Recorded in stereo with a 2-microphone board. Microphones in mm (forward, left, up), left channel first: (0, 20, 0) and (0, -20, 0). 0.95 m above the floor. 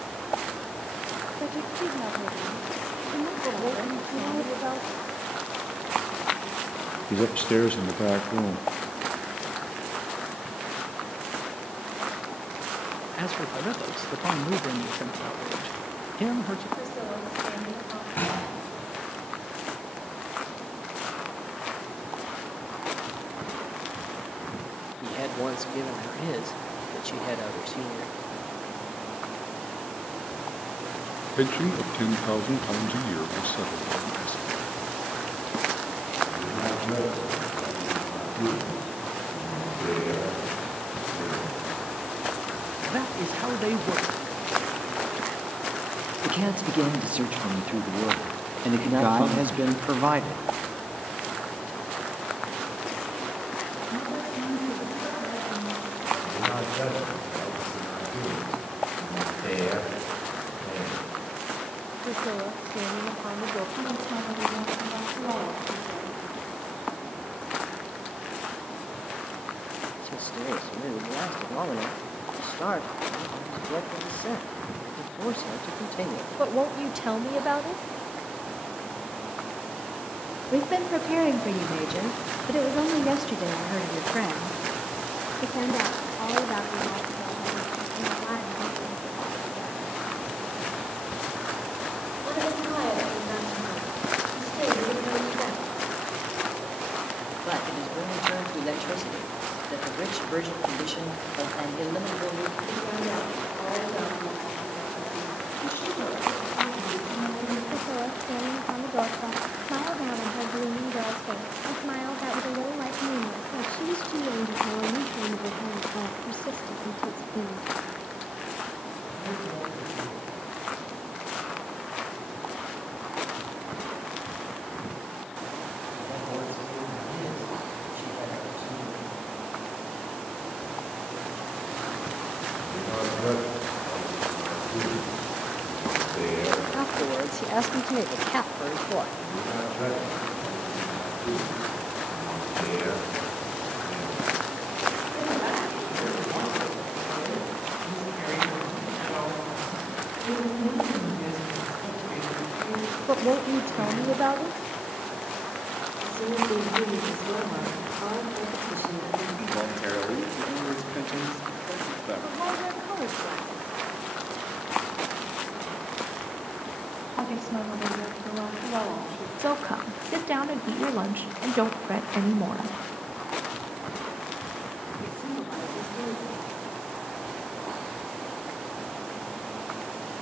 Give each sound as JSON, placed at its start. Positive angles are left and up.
{"t": 1.4, "sound": "a woman speaking", "side_deg": -55, "distance_m": 1.4}
{"t": 3.4, "sound": "a woman speaking", "side_deg": -60, "distance_m": 1.6}
{"t": 7.1, "sound": "a man speaking", "side_deg": 35, "distance_m": 0.6}
{"t": 13.2, "sound": "a man speaking", "side_deg": 20, "distance_m": 0.5}
{"t": 16.8, "sound": "a woman speaking", "side_deg": 10, "distance_m": 4.0}
{"t": 18.2, "sound": "knocking", "side_deg": 55, "distance_m": 8.0}
{"t": 25.0, "sound": "a man speaking", "side_deg": 15, "distance_m": 0.9}
{"t": 31.4, "sound": "a man speaking", "side_deg": 45, "distance_m": 0.9}
{"t": 36.3, "sound": "a man speaking", "side_deg": 50, "distance_m": 7.5}
{"t": 42.9, "sound": "a man speaking", "side_deg": -50, "distance_m": 1.0}
{"t": 46.2, "sound": "a man speaking", "side_deg": -35, "distance_m": 1.1}
{"t": 48.9, "sound": "a man speaking", "side_deg": -45, "distance_m": 1.1}
{"t": 53.9, "sound": "a woman speaking", "side_deg": 80, "distance_m": 9.5}
{"t": 56.2, "sound": "a man speaking", "side_deg": 20, "distance_m": 4.5}
{"t": 62.0, "sound": "a woman speaking", "side_deg": -40, "distance_m": 1.1}
{"t": 63.8, "sound": "a woman speaking", "side_deg": -65, "distance_m": 2.5}
{"t": 70.0, "sound": "a man speaking", "side_deg": 40, "distance_m": 1.2}
{"t": 76.4, "sound": "a woman speaking", "side_deg": -15, "distance_m": 0.5}
{"t": 80.5, "sound": "a woman speaking", "side_deg": -10, "distance_m": 1.1}
{"t": 85.4, "sound": "a woman speaking", "side_deg": 45, "distance_m": 1.6}
{"t": 92.2, "sound": "a woman speaking", "side_deg": -15, "distance_m": 4.5}
{"t": 97.5, "sound": "a man speaking", "side_deg": -5, "distance_m": 2.0}
{"t": 102.7, "sound": "a woman speaking", "side_deg": 20, "distance_m": 4.5}
{"t": 105.6, "sound": "a woman speaking", "side_deg": 85, "distance_m": 8.0}
{"t": 107.7, "sound": "a woman speaking", "side_deg": -25, "distance_m": 0.8}
{"t": 113.5, "sound": "a woman speaking", "side_deg": 35, "distance_m": 0.8}
{"t": 119.2, "sound": "a woman speaking", "side_deg": -60, "distance_m": 8.5}
{"t": 125.9, "sound": "a man speaking", "side_deg": -60, "distance_m": 6.0}
{"t": 132.6, "sound": "a man speaking", "side_deg": 0, "distance_m": 5.0}
{"t": 136.7, "sound": "a man speaking", "side_deg": 15, "distance_m": 0.9}
{"t": 139.2, "sound": "a man speaking", "side_deg": 20, "distance_m": 6.5}
{"t": 145.1, "sound": "a woman speaking", "side_deg": -75, "distance_m": 7.0}
{"t": 147.8, "sound": "a woman speaking", "side_deg": -15, "distance_m": 10.0}
{"t": 153.1, "sound": "a woman speaking", "side_deg": -80, "distance_m": 1.1}
{"t": 156.0, "sound": "a woman speaking", "side_deg": -75, "distance_m": 3.0}
{"t": 159.4, "sound": "a man speaking", "side_deg": -10, "distance_m": 2.0}
{"t": 162.2, "sound": "a woman speaking", "side_deg": -50, "distance_m": 1.7}
{"t": 167.2, "sound": "a woman speaking", "side_deg": -15, "distance_m": 1.6}
{"t": 169.4, "sound": "a woman speaking", "side_deg": -55, "distance_m": 1.2}
{"t": 175.0, "sound": "a woman speaking", "side_deg": 35, "distance_m": 3.0}